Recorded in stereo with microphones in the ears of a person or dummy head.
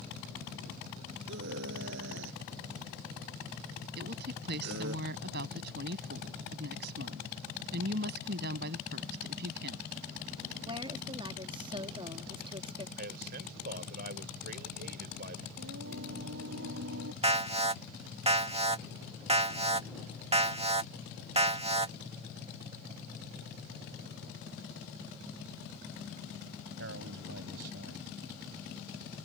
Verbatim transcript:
It will take place somewhere about the twenty-fourth of next month, and you must come down by the first if you can. Where is the luggage so low as to expect? I have since thought that I was greatly aided by the... Carolyn's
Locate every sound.
1.3 s a scream: 75° right (ahead or behind); by 5.0 s 80° right
4.0 s a woman speaking: 55° right (ahead or behind)
10.7 s a woman speaking: 25° right (ahead or behind)
13.0 s a man speaking: 50° right (ahead or behind)
15.6 s singing: 80° right
17.2 s an alarm: 35° right (ahead or behind)
26.8 s a man speaking: 65° right (ahead or behind)